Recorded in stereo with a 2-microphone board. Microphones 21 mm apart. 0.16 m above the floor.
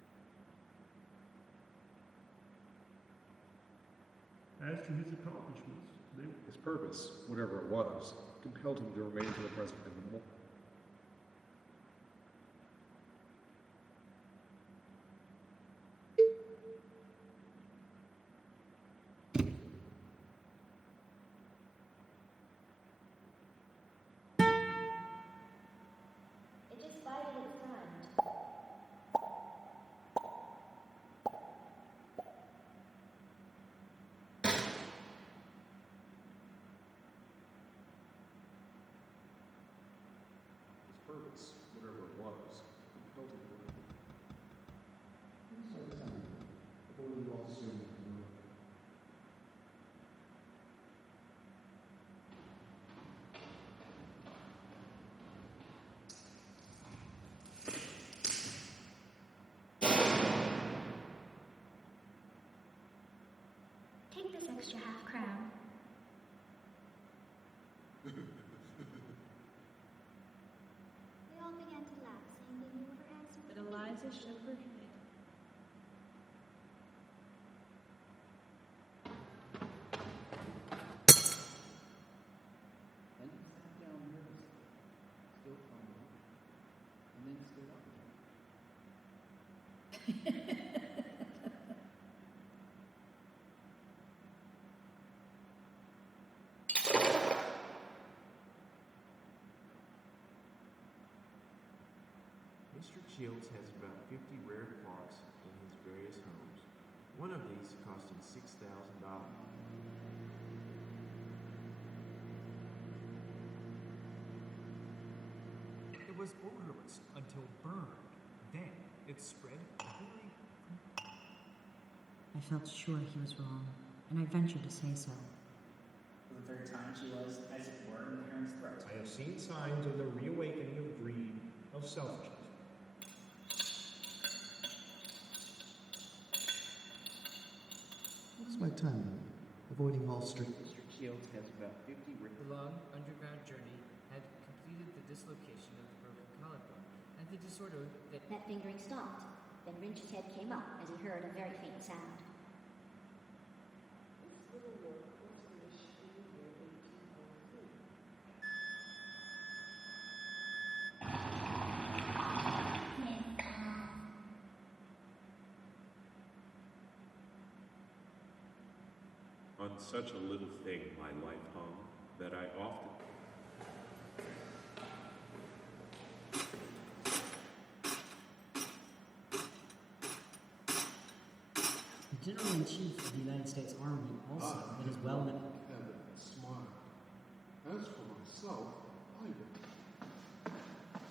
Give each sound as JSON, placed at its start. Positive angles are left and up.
{"t": 4.6, "sound": "a man speaking", "side_deg": 25, "distance_m": 1.5}
{"t": 6.5, "sound": "a man speaking", "side_deg": 40, "distance_m": 1.6}
{"t": 9.2, "sound": "snoring", "side_deg": 75, "distance_m": 7.0}
{"t": 16.2, "sound": "a cowbell", "side_deg": 0, "distance_m": 0.5}
{"t": 19.3, "sound": "a thud", "side_deg": -40, "distance_m": 0.5}
{"t": 24.4, "sound": "a guitar", "side_deg": 15, "distance_m": 0.8}
{"t": 26.7, "sound": "a woman speaking", "side_deg": 75, "distance_m": 5.5}
{"t": 28.2, "sound": "a pop", "side_deg": 35, "distance_m": 0.7}
{"t": 34.4, "sound": "a gunshot", "side_deg": 40, "distance_m": 1.0}
{"t": 40.9, "sound": "a man speaking", "side_deg": 25, "distance_m": 4.0}
{"t": 43.7, "sound": "tapping", "side_deg": -25, "distance_m": 1.0}
{"t": 45.5, "sound": "a man speaking", "side_deg": 45, "distance_m": 5.5}
{"t": 52.3, "sound": "footsteps", "side_deg": 75, "distance_m": 6.5}
{"t": 56.1, "sound": "tearing paper", "side_deg": 70, "distance_m": 4.5}
{"t": 59.8, "sound": "a door slam", "side_deg": 60, "distance_m": 2.5}
{"t": 64.1, "sound": "a woman speaking", "side_deg": -45, "distance_m": 1.8}
{"t": 68.0, "sound": "laughter", "side_deg": -5, "distance_m": 1.9}
{"t": 71.3, "sound": "a woman speaking", "side_deg": -35, "distance_m": 1.5}
{"t": 73.5, "sound": "a woman speaking", "side_deg": 40, "distance_m": 1.6}
{"t": 79.0, "sound": "footsteps", "side_deg": 65, "distance_m": 1.0}
{"t": 81.1, "sound": "breaking glass", "side_deg": 10, "distance_m": 0.5}
{"t": 83.2, "sound": "a man speaking", "side_deg": 60, "distance_m": 3.5}
{"t": 89.9, "sound": "a giggle", "side_deg": 20, "distance_m": 2.0}
{"t": 96.7, "sound": "breaking glass", "side_deg": 65, "distance_m": 1.7}
{"t": 102.7, "sound": "a man speaking", "side_deg": 15, "distance_m": 1.2}
{"t": 109.2, "sound": "a microwave", "side_deg": 65, "distance_m": 3.0}
{"t": 116.1, "sound": "a man speaking", "side_deg": 0, "distance_m": 1.0}
{"t": 119.8, "sound": "a clink", "side_deg": 15, "distance_m": 1.0}
{"t": 122.3, "sound": "a woman speaking", "side_deg": -10, "distance_m": 1.2}
{"t": 126.3, "sound": "a man speaking", "side_deg": 25, "distance_m": 6.5}
{"t": 128.8, "sound": "a man speaking", "side_deg": 35, "distance_m": 1.4}
{"t": 133.0, "sound": "a rattle", "side_deg": 75, "distance_m": 3.0}
{"t": 138.4, "sound": "a man speaking", "side_deg": -5, "distance_m": 1.2}
{"t": 140.6, "sound": "a man speaking", "side_deg": 55, "distance_m": 2.5}
{"t": 142.4, "sound": "a man speaking", "side_deg": 0, "distance_m": 1.2}
{"t": 148.3, "sound": "a woman speaking", "side_deg": 50, "distance_m": 2.5}
{"t": 154.2, "sound": "a woman speaking", "side_deg": 75, "distance_m": 5.5}
{"t": 158.4, "sound": "a flute", "side_deg": 25, "distance_m": 0.8}
{"t": 161.0, "sound": "boiling", "side_deg": 65, "distance_m": 3.0}
{"t": 162.9, "sound": "a child speaking", "side_deg": -55, "distance_m": 1.4}
{"t": 169.6, "sound": "a man speaking", "side_deg": -5, "distance_m": 1.9}
{"t": 173.0, "sound": "footsteps", "side_deg": 15, "distance_m": 7.5}
{"t": 176.3, "sound": "a rattle", "side_deg": -20, "distance_m": 0.6}
{"t": 182.1, "sound": "a man speaking", "side_deg": 10, "distance_m": 1.4}
{"t": 184.3, "sound": "a man speaking", "side_deg": 45, "distance_m": 3.0}
{"t": 189.5, "sound": "footsteps", "side_deg": 60, "distance_m": 4.0}